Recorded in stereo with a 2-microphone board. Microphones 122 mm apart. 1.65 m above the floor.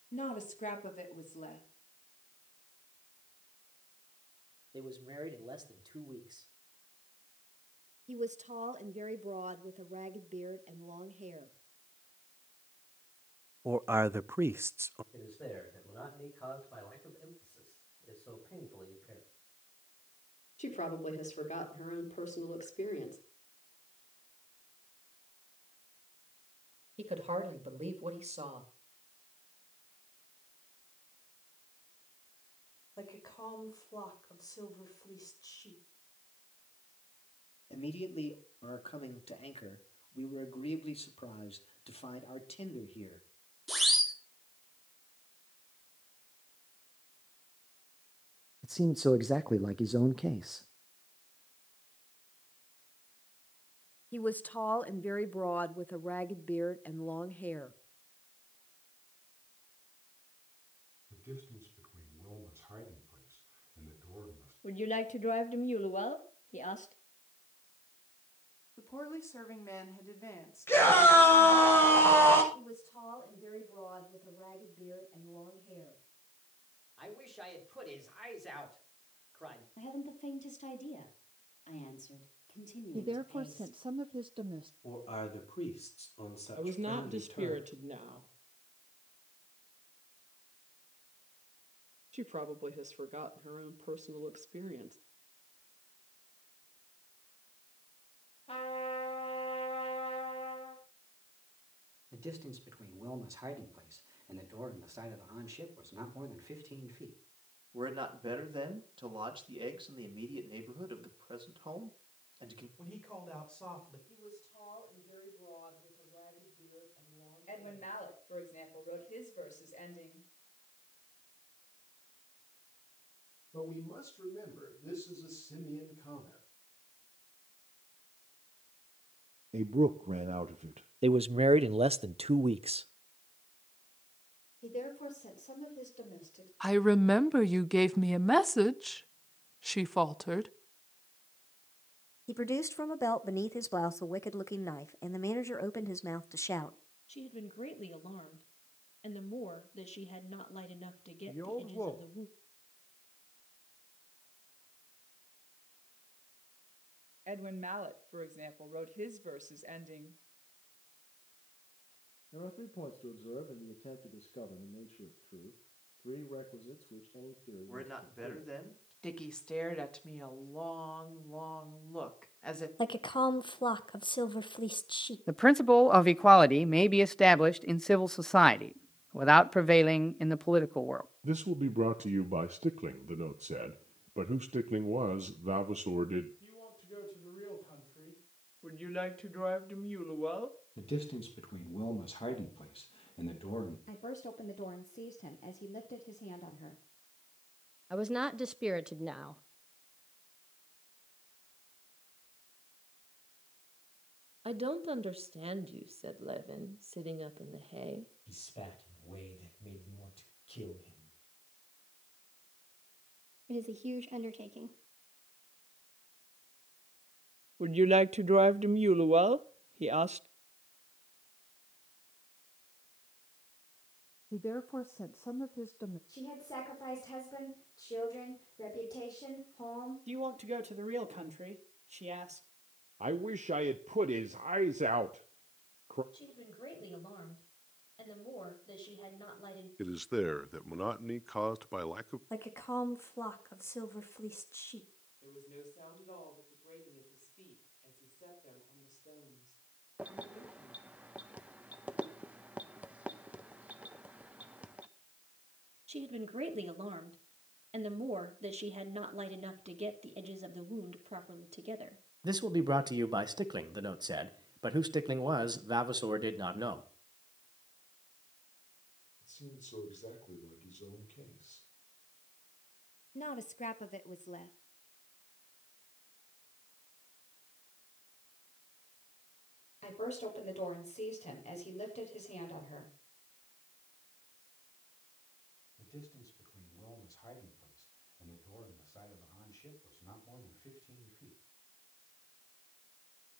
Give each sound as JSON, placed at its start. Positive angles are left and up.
{"t": 0.1, "sound": "a woman speaking", "side_deg": 85, "distance_m": 4.0}
{"t": 4.7, "sound": "a man speaking", "side_deg": -35, "distance_m": 3.5}
{"t": 8.1, "sound": "a woman speaking", "side_deg": -70, "distance_m": 1.7}
{"t": 13.7, "sound": "a man speaking", "side_deg": -20, "distance_m": 0.5}
{"t": 15.1, "sound": "a man speaking", "side_deg": 15, "distance_m": 8.5}
{"t": 20.6, "sound": "a woman speaking", "side_deg": 75, "distance_m": 4.5}
{"t": 27.0, "sound": "a woman speaking", "side_deg": -60, "distance_m": 3.5}
{"t": 33.0, "sound": "a woman speaking", "side_deg": 30, "distance_m": 6.0}
{"t": 37.7, "sound": "a man speaking", "side_deg": 55, "distance_m": 3.0}
{"t": 43.7, "sound": "a siren", "side_deg": 0, "distance_m": 4.5}
{"t": 48.6, "sound": "a man speaking", "side_deg": 0, "distance_m": 0.6}
{"t": 54.1, "sound": "a woman speaking", "side_deg": 10, "distance_m": 1.1}
{"t": 61.1, "sound": "a man speaking", "side_deg": -20, "distance_m": 10.0}
{"t": 64.6, "sound": "a woman speaking", "side_deg": 80, "distance_m": 2.5}
{"t": 68.8, "sound": "a woman speaking", "side_deg": 25, "distance_m": 4.0}
{"t": 70.7, "sound": "a scream", "side_deg": 20, "distance_m": 9.0}
{"t": 72.5, "sound": "a woman speaking", "side_deg": 25, "distance_m": 10.0}
{"t": 77.0, "sound": "a man speaking", "side_deg": 0, "distance_m": 6.0}
{"t": 79.8, "sound": "a woman speaking", "side_deg": 80, "distance_m": 4.5}
{"t": 82.9, "sound": "a woman speaking", "side_deg": -45, "distance_m": 0.8}
{"t": 84.8, "sound": "a man speaking", "side_deg": 60, "distance_m": 4.0}
{"t": 86.5, "sound": "a woman speaking", "side_deg": -70, "distance_m": 2.5}
{"t": 92.1, "sound": "a woman speaking", "side_deg": -70, "distance_m": 1.8}
{"t": 98.5, "sound": "a trumpet", "side_deg": 55, "distance_m": 5.0}
{"t": 102.1, "sound": "a man speaking", "side_deg": -25, "distance_m": 5.0}
{"t": 107.7, "sound": "a man speaking", "side_deg": -40, "distance_m": 3.5}
{"t": 112.8, "sound": "a man speaking", "side_deg": 10, "distance_m": 6.5}
{"t": 114.1, "sound": "a woman speaking", "side_deg": 60, "distance_m": 10.0}
{"t": 117.5, "sound": "a woman speaking", "side_deg": 85, "distance_m": 7.0}
{"t": 123.5, "sound": "a man speaking", "side_deg": 30, "distance_m": 9.5}
{"t": 129.5, "sound": "a man speaking", "side_deg": -65, "distance_m": 0.8}
{"t": 131.0, "sound": "a man speaking", "side_deg": -55, "distance_m": 0.8}
{"t": 134.6, "sound": "a woman speaking", "side_deg": 85, "distance_m": 5.5}
{"t": 136.6, "sound": "a woman speaking", "side_deg": 0, "distance_m": 0.6}
{"t": 142.3, "sound": "a woman speaking", "side_deg": 25, "distance_m": 1.0}
{"t": 147.1, "sound": "a woman speaking", "side_deg": 60, "distance_m": 2.5}
{"t": 151.3, "sound": "a man speaking", "side_deg": 20, "distance_m": 1.3}
{"t": 157.3, "sound": "a woman speaking", "side_deg": -80, "distance_m": 1.8}
{"t": 162.3, "sound": "a man speaking", "side_deg": 60, "distance_m": 2.0}
{"t": 167.7, "sound": "a man speaking", "side_deg": 0, "distance_m": 5.0}
{"t": 169.0, "sound": "a woman speaking", "side_deg": 5, "distance_m": 3.0}
{"t": 172.8, "sound": "a woman speaking", "side_deg": 40, "distance_m": 1.4}
{"t": 175.3, "sound": "a man speaking", "side_deg": 5, "distance_m": 0.5}
{"t": 181.2, "sound": "a man speaking", "side_deg": -70, "distance_m": 1.0}
{"t": 186.4, "sound": "a man speaking", "side_deg": 40, "distance_m": 6.5}
{"t": 188.6, "sound": "a woman speaking", "side_deg": 5, "distance_m": 3.0}
{"t": 190.8, "sound": "a man speaking", "side_deg": 50, "distance_m": 3.0}
{"t": 193.9, "sound": "a woman speaking", "side_deg": 80, "distance_m": 1.9}
{"t": 197.9, "sound": "a woman speaking", "side_deg": -5, "distance_m": 0.6}
{"t": 204.4, "sound": "a woman speaking", "side_deg": -55, "distance_m": 1.5}
{"t": 208.3, "sound": "a man speaking", "side_deg": 55, "distance_m": 8.5}
{"t": 213.5, "sound": "a woman speaking", "side_deg": -65, "distance_m": 2.0}
{"t": 217.6, "sound": "a woman speaking", "side_deg": -65, "distance_m": 0.6}
{"t": 224.3, "sound": "a woman speaking", "side_deg": 20, "distance_m": 0.9}
{"t": 226.1, "sound": "a woman speaking", "side_deg": 30, "distance_m": 5.5}
{"t": 230.1, "sound": "a man speaking", "side_deg": -65, "distance_m": 2.5}
{"t": 233.0, "sound": "a man speaking", "side_deg": -70, "distance_m": 0.9}
{"t": 236.1, "sound": "a woman speaking", "side_deg": 40, "distance_m": 8.5}
{"t": 239.8, "sound": "a man speaking", "side_deg": 0, "distance_m": 0.5}
{"t": 242.3, "sound": "a woman speaking", "side_deg": 20, "distance_m": 3.0}
{"t": 245.2, "sound": "a woman speaking", "side_deg": 85, "distance_m": 8.5}
{"t": 250.0, "sound": "keys jangling", "side_deg": -10, "distance_m": 0.9}
{"t": 255.9, "sound": "a woman speaking", "side_deg": -60, "distance_m": 3.0}
{"t": 262.2, "sound": "a man speaking", "side_deg": -35, "distance_m": 1.7}
{"t": 269.2, "sound": "a man speaking", "side_deg": 80, "distance_m": 8.0}
{"t": 273.1, "sound": "a woman speaking", "side_deg": 75, "distance_m": 1.5}
{"t": 279.8, "sound": "a woman speaking", "side_deg": 65, "distance_m": 8.5}
{"t": 285.8, "sound": "a man speaking", "side_deg": 30, "distance_m": 8.5}